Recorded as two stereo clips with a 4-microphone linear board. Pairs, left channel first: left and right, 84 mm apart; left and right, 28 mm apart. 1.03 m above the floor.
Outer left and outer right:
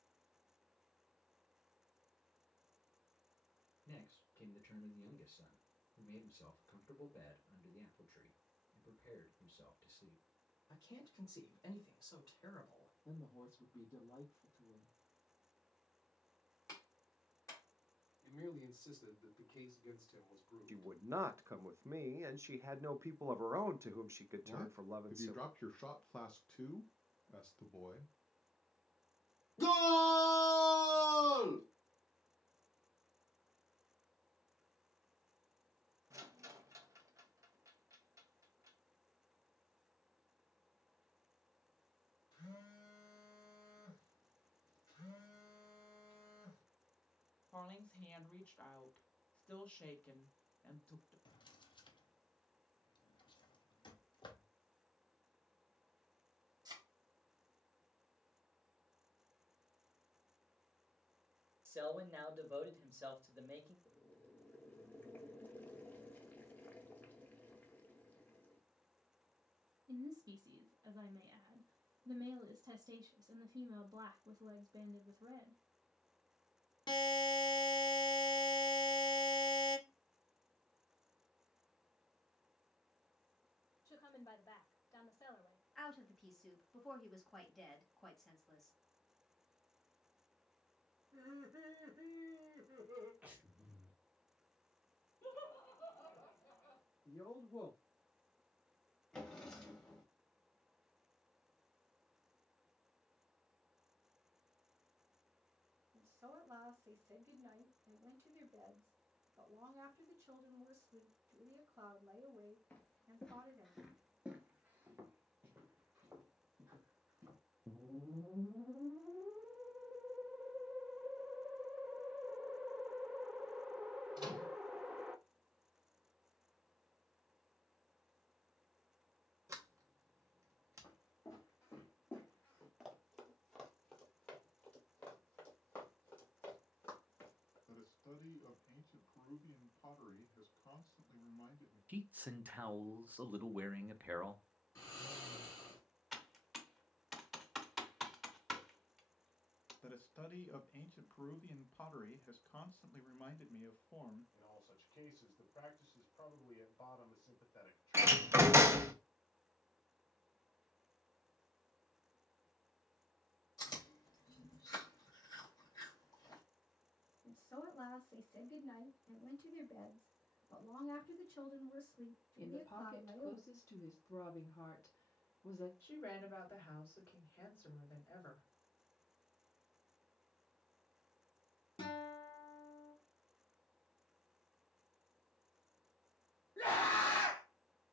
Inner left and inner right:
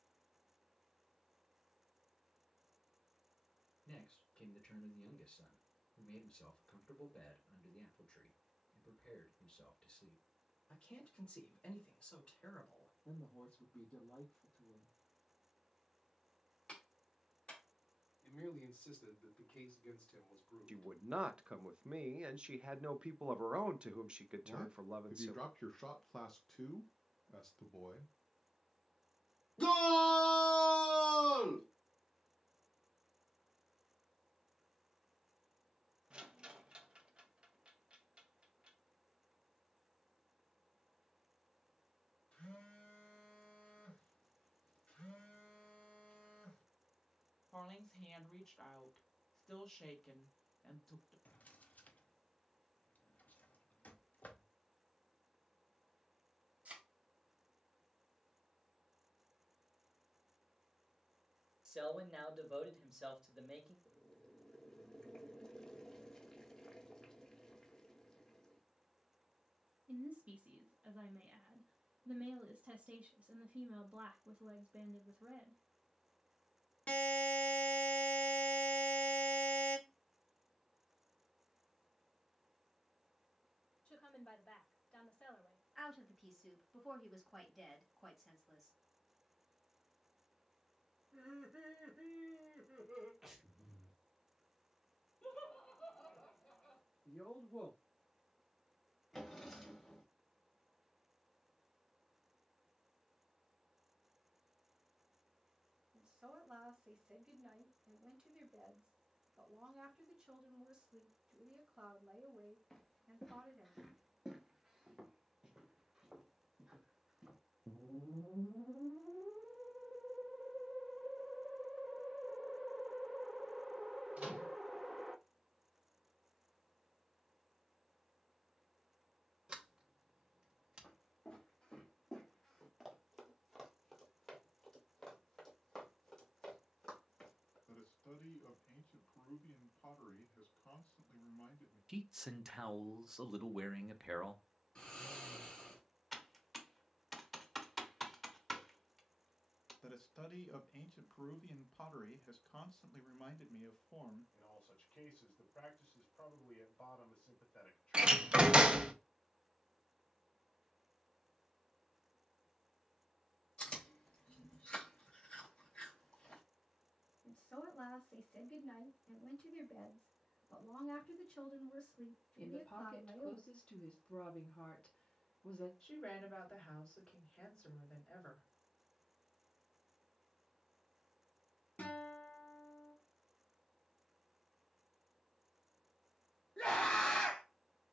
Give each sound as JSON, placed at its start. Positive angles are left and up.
{"t": 3.9, "sound": "a man speaking", "side_deg": 45, "distance_m": 3.0}
{"t": 10.7, "sound": "a woman speaking", "side_deg": 40, "distance_m": 2.5}
{"t": 13.1, "sound": "a woman speaking", "side_deg": 30, "distance_m": 1.4}
{"t": 16.7, "sound": "a clap", "side_deg": 45, "distance_m": 3.0}
{"t": 18.2, "sound": "a man speaking", "side_deg": 55, "distance_m": 3.0}
{"t": 20.7, "sound": "a man speaking", "side_deg": -35, "distance_m": 0.5}
{"t": 24.4, "sound": "a man speaking", "side_deg": 10, "distance_m": 0.6}
{"t": 29.6, "sound": "a shout", "side_deg": 35, "distance_m": 2.5}
{"t": 36.1, "sound": "a rattle", "side_deg": -35, "distance_m": 0.8}
{"t": 42.3, "sound": "a phone buzzing", "side_deg": 50, "distance_m": 1.6}
{"t": 47.5, "sound": "a woman speaking", "side_deg": 15, "distance_m": 1.2}
{"t": 51.2, "sound": "a drawer", "side_deg": 70, "distance_m": 0.7}
{"t": 56.6, "sound": "a thud", "side_deg": -55, "distance_m": 1.2}
{"t": 61.6, "sound": "a man speaking", "side_deg": -25, "distance_m": 1.4}
{"t": 63.9, "sound": "boiling", "side_deg": 20, "distance_m": 0.7}
{"t": 69.9, "sound": "a woman speaking", "side_deg": -50, "distance_m": 0.9}
{"t": 76.9, "sound": "a buzzer", "side_deg": 65, "distance_m": 1.0}
{"t": 83.8, "sound": "a woman speaking", "side_deg": 45, "distance_m": 1.9}
{"t": 85.8, "sound": "a woman speaking", "side_deg": 5, "distance_m": 1.6}
{"t": 91.1, "sound": "laughter", "side_deg": -45, "distance_m": 1.6}
{"t": 93.2, "sound": "breathing", "side_deg": -20, "distance_m": 0.9}
{"t": 95.2, "sound": "laughter", "side_deg": 35, "distance_m": 3.0}
{"t": 97.0, "sound": "a man speaking", "side_deg": 35, "distance_m": 1.7}
{"t": 99.1, "sound": "a drawer", "side_deg": 10, "distance_m": 1.6}
{"t": 105.9, "sound": "a woman speaking", "side_deg": -30, "distance_m": 1.8}
{"t": 112.7, "sound": "footsteps", "side_deg": 20, "distance_m": 1.2}
{"t": 117.7, "sound": "a whoosh", "side_deg": -10, "distance_m": 0.5}
{"t": 124.2, "sound": "a microwave", "side_deg": -55, "distance_m": 2.5}
{"t": 129.5, "sound": "a sliding door", "side_deg": -40, "distance_m": 1.0}
{"t": 130.8, "sound": "footsteps", "side_deg": 50, "distance_m": 1.8}
{"t": 132.8, "sound": "running footsteps", "side_deg": -5, "distance_m": 1.2}
{"t": 137.7, "sound": "a man speaking", "side_deg": 45, "distance_m": 1.7}
{"t": 141.9, "sound": "a man speaking", "side_deg": -20, "distance_m": 0.5}
{"t": 144.8, "sound": "snoring", "side_deg": 40, "distance_m": 3.5}
{"t": 146.1, "sound": "typing on a keyboard", "side_deg": 0, "distance_m": 0.8}
{"t": 149.8, "sound": "a man speaking", "side_deg": 20, "distance_m": 0.8}
{"t": 154.3, "sound": "a man speaking", "side_deg": 45, "distance_m": 2.5}
{"t": 157.9, "sound": "a door slam", "side_deg": -30, "distance_m": 0.6}
{"t": 163.6, "sound": "chewing", "side_deg": 50, "distance_m": 2.5}
{"t": 167.2, "sound": "a woman speaking", "side_deg": 30, "distance_m": 2.0}
{"t": 172.4, "sound": "a woman speaking", "side_deg": 35, "distance_m": 1.0}
{"t": 175.8, "sound": "a woman speaking", "side_deg": 30, "distance_m": 3.5}
{"t": 181.8, "sound": "a guitar", "side_deg": 70, "distance_m": 1.9}
{"t": 186.6, "sound": "a scream", "side_deg": 25, "distance_m": 3.5}